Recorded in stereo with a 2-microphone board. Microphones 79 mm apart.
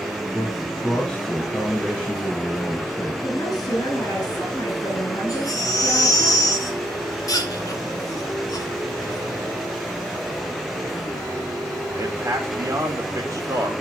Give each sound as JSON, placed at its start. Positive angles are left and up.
{"t": 0.3, "sound": "a man speaking", "side_deg": 10, "distance_m": 4.5}
{"t": 3.2, "sound": "a woman speaking", "side_deg": 50, "distance_m": 4.5}
{"t": 5.3, "sound": "a baby crying", "side_deg": 45, "distance_m": 3.0}
{"t": 11.9, "sound": "a man speaking", "side_deg": -40, "distance_m": 2.5}